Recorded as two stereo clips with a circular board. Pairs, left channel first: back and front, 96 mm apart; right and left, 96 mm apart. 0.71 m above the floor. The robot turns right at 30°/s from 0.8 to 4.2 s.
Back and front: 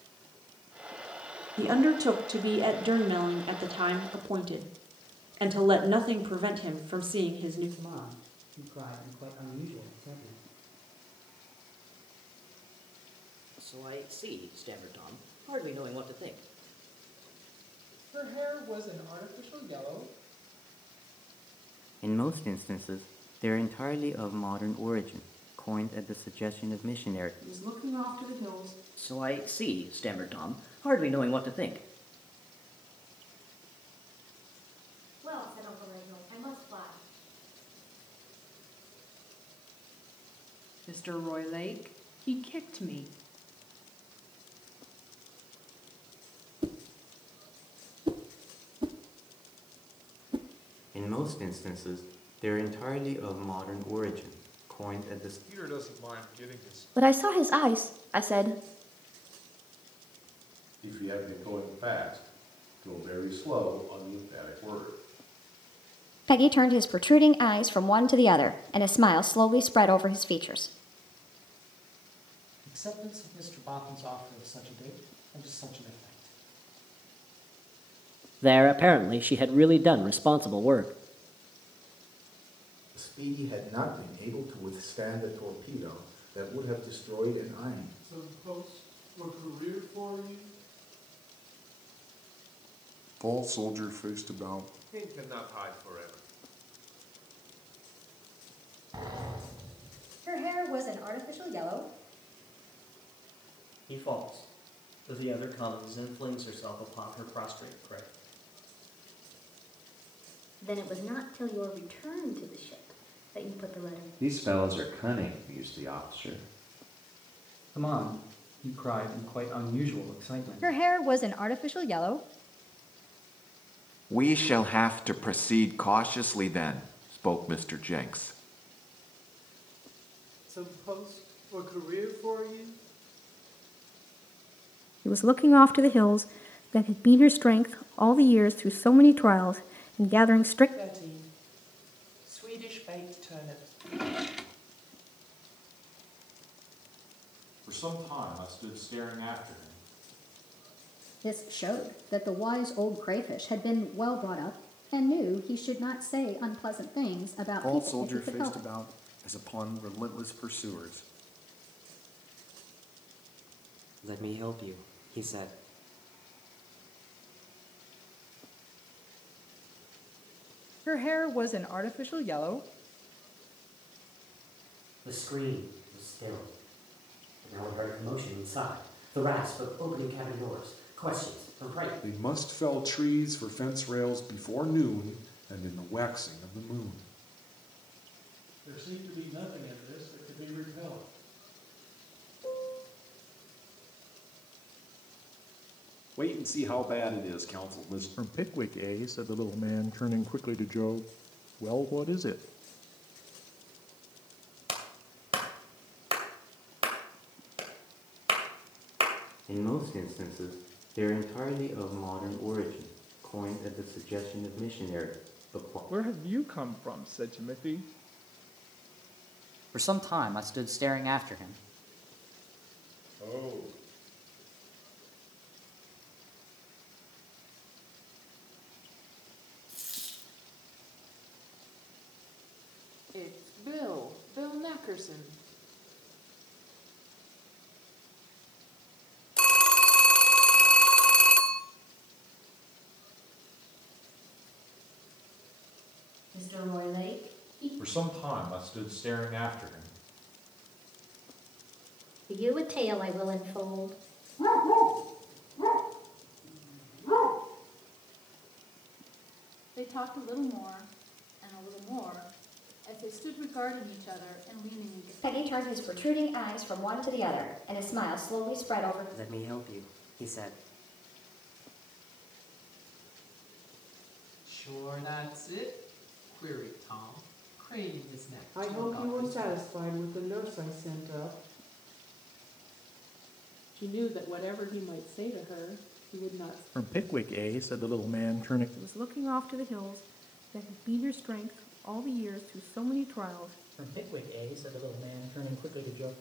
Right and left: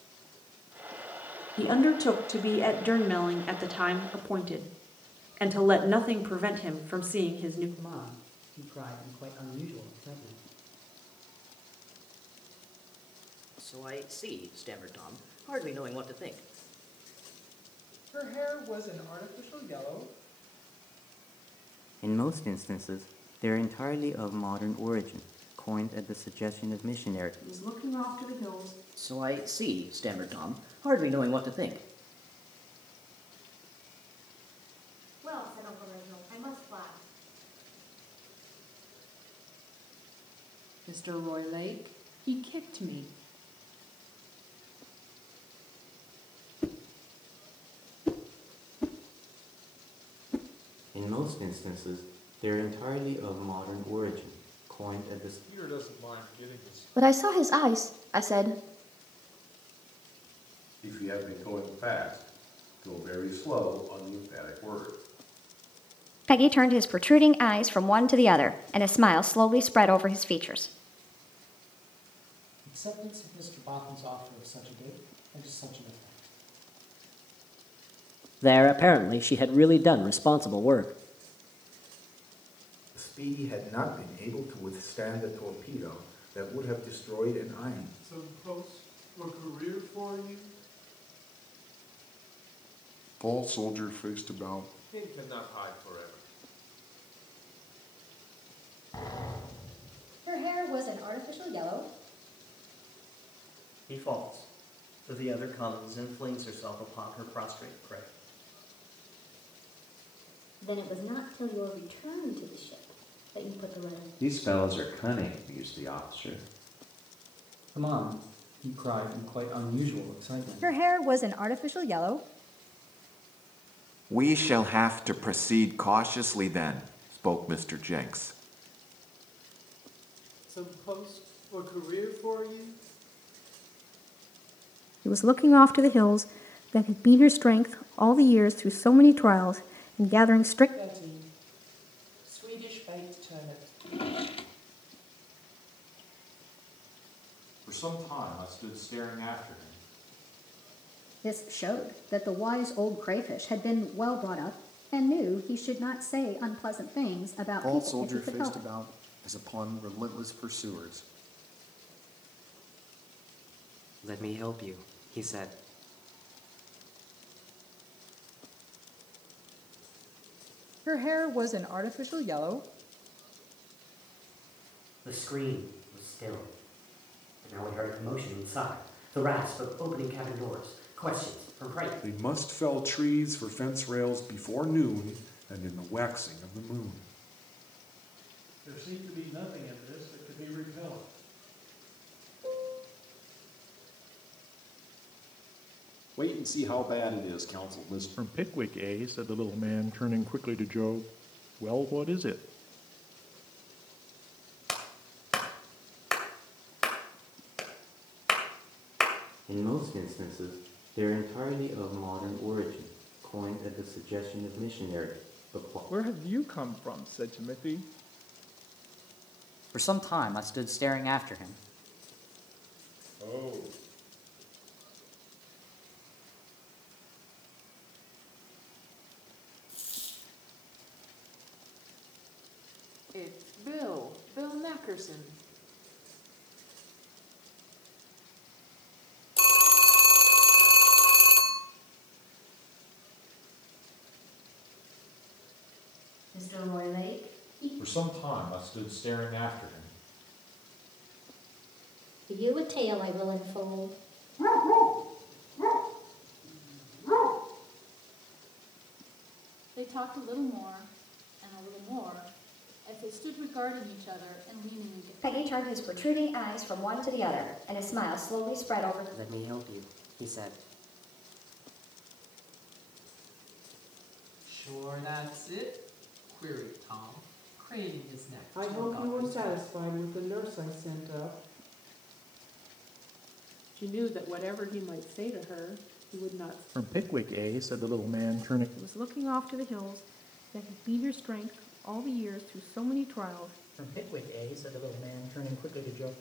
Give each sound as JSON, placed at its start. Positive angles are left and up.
{"t": 1.6, "sound": "a woman speaking", "azimuth_deg": -60, "distance_m": 1.2}
{"t": 7.8, "sound": "a man speaking", "azimuth_deg": 10, "distance_m": 2.0}
{"t": 13.6, "sound": "a man speaking", "azimuth_deg": -5, "distance_m": 1.6}
{"t": 18.1, "sound": "a woman speaking", "azimuth_deg": -30, "distance_m": 3.5}
{"t": 22.0, "sound": "a man speaking", "azimuth_deg": -125, "distance_m": 0.7}
{"t": 27.4, "sound": "a woman speaking", "azimuth_deg": -35, "distance_m": 4.5}
{"t": 29.0, "sound": "a man speaking", "azimuth_deg": 110, "distance_m": 1.1}
{"t": 35.2, "sound": "a woman speaking", "azimuth_deg": 30, "distance_m": 6.5}
{"t": 40.9, "sound": "a woman speaking", "azimuth_deg": 105, "distance_m": 1.5}
{"t": 46.6, "sound": "a whoosh", "azimuth_deg": -10, "distance_m": 0.8}
{"t": 50.9, "sound": "a man speaking", "azimuth_deg": 95, "distance_m": 2.0}
{"t": 55.5, "sound": "a man speaking", "azimuth_deg": -95, "distance_m": 2.5}
{"t": 57.0, "sound": "a woman speaking", "azimuth_deg": 60, "distance_m": 1.1}
{"t": 60.8, "sound": "a man speaking", "azimuth_deg": -30, "distance_m": 5.0}
{"t": 66.3, "sound": "a woman speaking", "azimuth_deg": -165, "distance_m": 0.7}
{"t": 72.7, "sound": "a man speaking", "azimuth_deg": 80, "distance_m": 4.0}
{"t": 78.4, "sound": "a man speaking", "azimuth_deg": -55, "distance_m": 0.5}
{"t": 83.0, "sound": "a man speaking", "azimuth_deg": -25, "distance_m": 3.0}
{"t": 88.0, "sound": "a man speaking", "azimuth_deg": 0, "distance_m": 7.5}
{"t": 93.2, "sound": "a man speaking", "azimuth_deg": -30, "distance_m": 1.2}
{"t": 94.9, "sound": "a man speaking", "azimuth_deg": -60, "distance_m": 3.0}
{"t": 98.9, "sound": "a sliding door", "azimuth_deg": -45, "distance_m": 2.5}
{"t": 100.3, "sound": "a woman speaking", "azimuth_deg": 60, "distance_m": 3.5}
{"t": 103.9, "sound": "a man speaking", "azimuth_deg": -150, "distance_m": 3.0}
{"t": 110.6, "sound": "a woman speaking", "azimuth_deg": -105, "distance_m": 3.0}
{"t": 114.2, "sound": "a man speaking", "azimuth_deg": -45, "distance_m": 1.5}
{"t": 117.8, "sound": "a man speaking", "azimuth_deg": 105, "distance_m": 3.5}
{"t": 120.6, "sound": "a woman speaking", "azimuth_deg": 115, "distance_m": 0.6}
{"t": 124.1, "sound": "a man speaking", "azimuth_deg": 125, "distance_m": 0.9}
{"t": 130.5, "sound": "a man speaking", "azimuth_deg": -55, "distance_m": 2.5}
{"t": 135.1, "sound": "a woman speaking", "azimuth_deg": -130, "distance_m": 0.6}
{"t": 140.8, "sound": "a woman speaking", "azimuth_deg": 80, "distance_m": 4.0}
{"t": 143.8, "sound": "a drawer", "azimuth_deg": -85, "distance_m": 0.8}
{"t": 147.7, "sound": "a man speaking", "azimuth_deg": -40, "distance_m": 5.0}
{"t": 151.2, "sound": "a woman speaking", "azimuth_deg": -145, "distance_m": 0.9}
{"t": 157.6, "sound": "a man speaking", "azimuth_deg": 120, "distance_m": 1.2}
{"t": 164.0, "sound": "a man speaking", "azimuth_deg": 5, "distance_m": 1.3}
{"t": 170.9, "sound": "a woman speaking", "azimuth_deg": 120, "distance_m": 0.7}
{"t": 175.1, "sound": "a man speaking", "azimuth_deg": 15, "distance_m": 4.0}
{"t": 182.0, "sound": "a man speaking", "azimuth_deg": -145, "distance_m": 1.6}
{"t": 188.7, "sound": "a man speaking", "azimuth_deg": 30, "distance_m": 4.0}
{"t": 192.4, "sound": "a piano", "azimuth_deg": 130, "distance_m": 1.4}
{"t": 196.2, "sound": "a man speaking", "azimuth_deg": -120, "distance_m": 1.6}
{"t": 198.2, "sound": "a man speaking", "azimuth_deg": 155, "distance_m": 0.6}
{"t": 204.7, "sound": "a clap", "azimuth_deg": -5, "distance_m": 2.5}
{"t": 209.5, "sound": "a man speaking", "azimuth_deg": 110, "distance_m": 2.0}
{"t": 215.9, "sound": "a woman speaking", "azimuth_deg": -50, "distance_m": 0.6}
{"t": 219.7, "sound": "a man speaking", "azimuth_deg": -45, "distance_m": 0.9}
{"t": 223.2, "sound": "a man speaking", "azimuth_deg": 55, "distance_m": 3.5}
{"t": 229.7, "sound": "a dropped coin", "azimuth_deg": -90, "distance_m": 3.0}
{"t": 233.1, "sound": "a woman speaking", "azimuth_deg": 40, "distance_m": 1.7}
{"t": 239.4, "sound": "a phone ringing", "azimuth_deg": -100, "distance_m": 1.2}
{"t": 246.3, "sound": "a woman speaking", "azimuth_deg": -40, "distance_m": 6.0}
{"t": 247.8, "sound": "a man speaking", "azimuth_deg": -80, "distance_m": 3.0}
{"t": 252.3, "sound": "a woman speaking", "azimuth_deg": 75, "distance_m": 2.5}
{"t": 254.4, "sound": "a dog barking", "azimuth_deg": -145, "distance_m": 3.5}
{"t": 259.8, "sound": "a woman speaking", "azimuth_deg": 130, "distance_m": 1.9}
{"t": 265.2, "sound": "a woman speaking", "azimuth_deg": -145, "distance_m": 4.0}
{"t": 269.1, "sound": "a man speaking", "azimuth_deg": 120, "distance_m": 1.5}
{"t": 274.4, "sound": "a woman speaking", "azimuth_deg": 150, "distance_m": 5.5}
{"t": 278.6, "sound": "a woman speaking", "azimuth_deg": 50, "distance_m": 1.9}
{"t": 283.8, "sound": "a woman speaking", "azimuth_deg": -160, "distance_m": 1.2}
{"t": 286.8, "sound": "a man speaking", "azimuth_deg": 125, "distance_m": 0.7}
{"t": 288.8, "sound": "a woman speaking", "azimuth_deg": 35, "distance_m": 1.0}
{"t": 293.8, "sound": "a man speaking", "azimuth_deg": -40, "distance_m": 2.5}